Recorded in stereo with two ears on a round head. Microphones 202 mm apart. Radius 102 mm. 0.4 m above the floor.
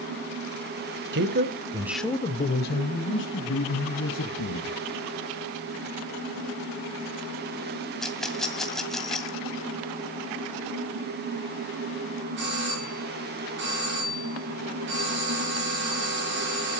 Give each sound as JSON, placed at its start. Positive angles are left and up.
{"t": 1.1, "sound": "a man speaking", "side_deg": -50, "distance_m": 1.2}
{"t": 8.0, "sound": "a rattle", "side_deg": 0, "distance_m": 2.0}
{"t": 12.4, "sound": "a doorbell", "side_deg": -55, "distance_m": 7.0}